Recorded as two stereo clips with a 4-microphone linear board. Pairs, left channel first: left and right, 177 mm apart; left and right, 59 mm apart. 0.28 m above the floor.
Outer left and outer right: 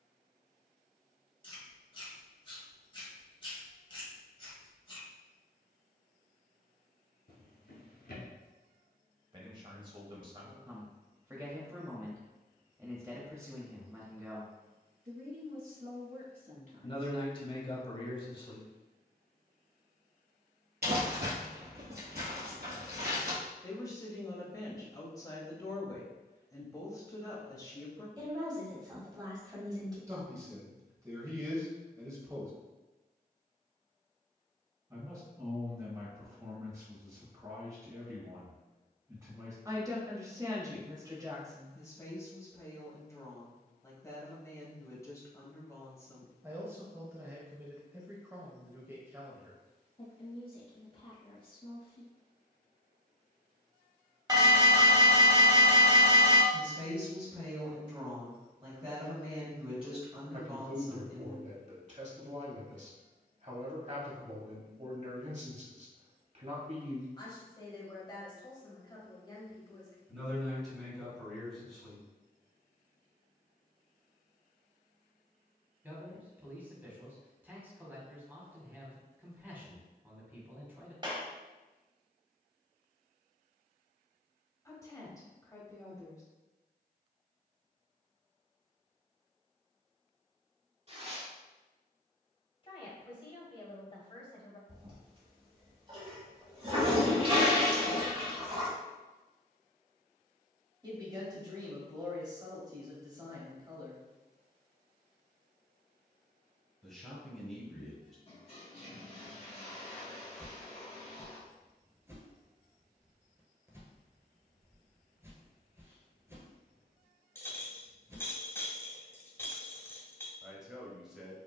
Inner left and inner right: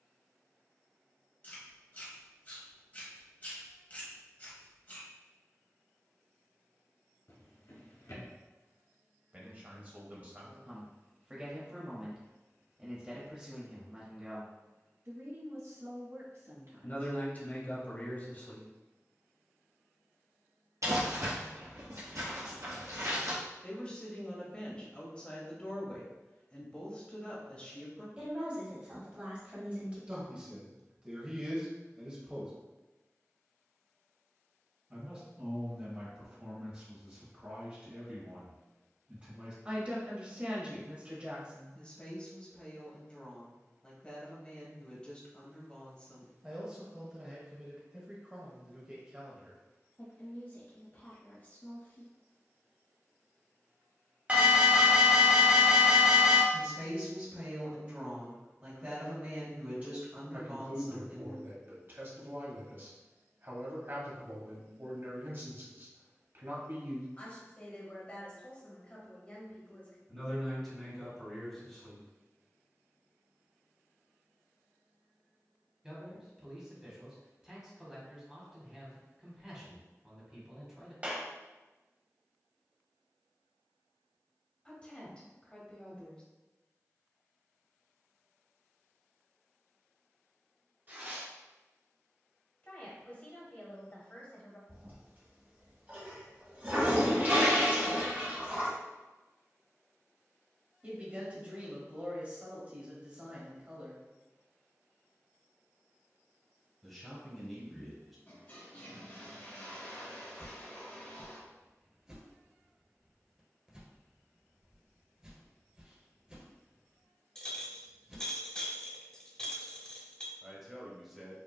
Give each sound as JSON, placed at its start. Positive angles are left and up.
{"t": 1.4, "sound": "chewing", "side_deg": 30, "distance_m": 1.4}
{"t": 7.3, "sound": "a drawer", "side_deg": 70, "distance_m": 1.9}
{"t": 9.3, "sound": "a man speaking", "side_deg": -30, "distance_m": 1.0}
{"t": 10.7, "sound": "a man speaking", "side_deg": -15, "distance_m": 0.9}
{"t": 15.1, "sound": "a woman speaking", "side_deg": -60, "distance_m": 1.7}
{"t": 16.8, "sound": "a man speaking", "side_deg": 35, "distance_m": 1.0}
{"t": 20.8, "sound": "crumpling", "side_deg": -80, "distance_m": 2.0}
{"t": 23.6, "sound": "a woman speaking", "side_deg": 20, "distance_m": 0.9}
{"t": 28.2, "sound": "a woman speaking", "side_deg": -25, "distance_m": 1.7}
{"t": 30.1, "sound": "a man speaking", "side_deg": -20, "distance_m": 1.2}
{"t": 34.9, "sound": "a man speaking", "side_deg": -20, "distance_m": 1.4}
{"t": 39.6, "sound": "a woman speaking", "side_deg": -20, "distance_m": 1.0}
{"t": 41.8, "sound": "a woman speaking", "side_deg": 15, "distance_m": 1.3}
{"t": 46.4, "sound": "a man speaking", "side_deg": -15, "distance_m": 0.9}
{"t": 50.0, "sound": "a woman speaking", "side_deg": 35, "distance_m": 1.7}
{"t": 54.3, "sound": "an alarm", "side_deg": -25, "distance_m": 1.0}
{"t": 56.5, "sound": "a woman speaking", "side_deg": -30, "distance_m": 1.6}
{"t": 60.3, "sound": "a man speaking", "side_deg": -45, "distance_m": 1.3}
{"t": 67.2, "sound": "a woman speaking", "side_deg": 25, "distance_m": 1.1}
{"t": 70.1, "sound": "a man speaking", "side_deg": 0, "distance_m": 1.9}
{"t": 75.8, "sound": "a man speaking", "side_deg": -10, "distance_m": 1.5}
{"t": 81.0, "sound": "a clap", "side_deg": -30, "distance_m": 0.8}
{"t": 84.7, "sound": "a woman speaking", "side_deg": 20, "distance_m": 1.0}
{"t": 90.9, "sound": "tearing paper", "side_deg": -40, "distance_m": 1.3}
{"t": 92.6, "sound": "a woman speaking", "side_deg": 35, "distance_m": 1.5}
{"t": 94.7, "sound": "a toilet flushing", "side_deg": -35, "distance_m": 1.4}
{"t": 100.8, "sound": "a man speaking", "side_deg": -25, "distance_m": 1.2}
{"t": 106.8, "sound": "a man speaking", "side_deg": 0, "distance_m": 1.4}
{"t": 108.3, "sound": "a toilet flushing", "side_deg": 40, "distance_m": 1.6}
{"t": 110.4, "sound": "a whoosh", "side_deg": -15, "distance_m": 1.3}
{"t": 117.3, "sound": "a clink", "side_deg": 15, "distance_m": 0.9}
{"t": 120.4, "sound": "a man speaking", "side_deg": -5, "distance_m": 1.1}